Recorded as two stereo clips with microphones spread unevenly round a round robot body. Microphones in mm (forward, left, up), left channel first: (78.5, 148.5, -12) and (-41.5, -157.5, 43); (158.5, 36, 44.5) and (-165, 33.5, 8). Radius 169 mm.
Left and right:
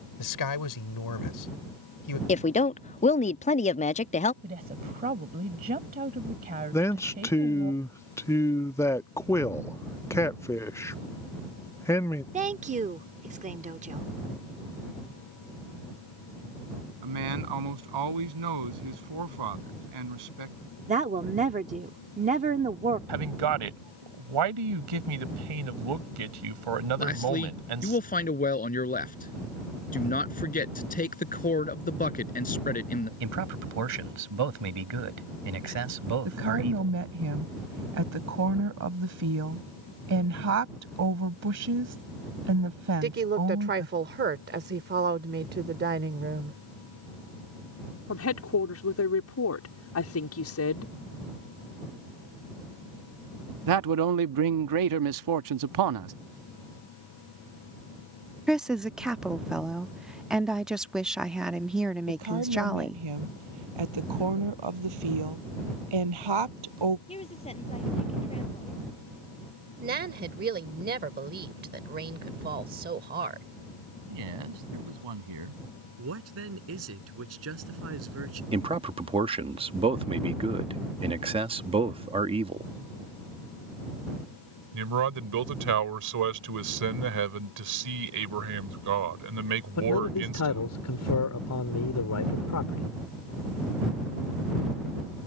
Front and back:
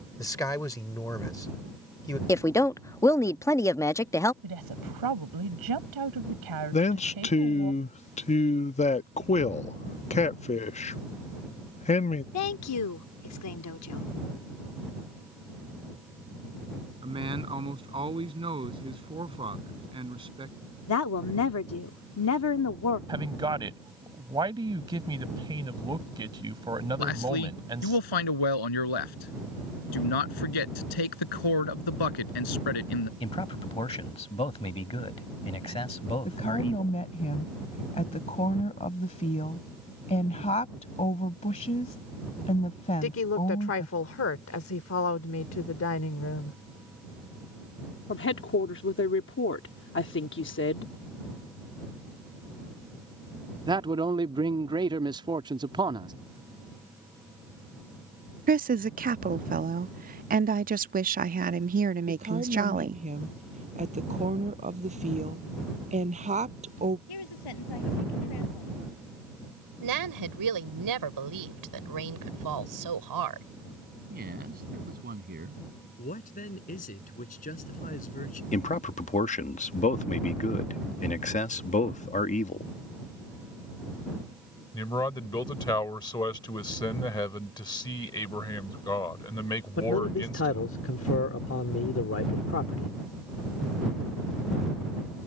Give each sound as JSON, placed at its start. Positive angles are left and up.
{"t": 0.2, "sound": "a man speaking", "azimuth_deg": 80}
{"t": 2.3, "sound": "a woman speaking", "azimuth_deg": 85}
{"t": 4.4, "sound": "a woman speaking", "azimuth_deg": -175}
{"t": 6.7, "sound": "a man speaking", "azimuth_deg": 45}
{"t": 12.3, "sound": "a woman speaking", "azimuth_deg": -40}
{"t": 17.0, "sound": "a man speaking", "azimuth_deg": -105}
{"t": 20.9, "sound": "a woman speaking", "azimuth_deg": -40}
{"t": 23.1, "sound": "a man speaking", "azimuth_deg": -100}
{"t": 27.0, "sound": "a man speaking", "azimuth_deg": 5}
{"t": 33.2, "sound": "a man speaking", "azimuth_deg": -75}
{"t": 36.2, "sound": "a woman speaking", "azimuth_deg": -70}
{"t": 43.0, "sound": "a woman speaking", "azimuth_deg": -50}
{"t": 48.1, "sound": "a woman speaking", "azimuth_deg": 50}
{"t": 53.7, "sound": "a man speaking", "azimuth_deg": -110}
{"t": 58.5, "sound": "a woman speaking", "azimuth_deg": 150}
{"t": 62.1, "sound": "a woman speaking", "azimuth_deg": -110}
{"t": 67.1, "sound": "a woman speaking", "azimuth_deg": -5}
{"t": 69.8, "sound": "a woman speaking", "azimuth_deg": -175}
{"t": 74.1, "sound": "a man speaking", "azimuth_deg": -115}
{"t": 76.0, "sound": "a man speaking", "azimuth_deg": -65}
{"t": 78.5, "sound": "a man speaking", "azimuth_deg": -40}
{"t": 84.7, "sound": "a man speaking", "azimuth_deg": -80}
{"t": 89.8, "sound": "a man speaking", "azimuth_deg": 45}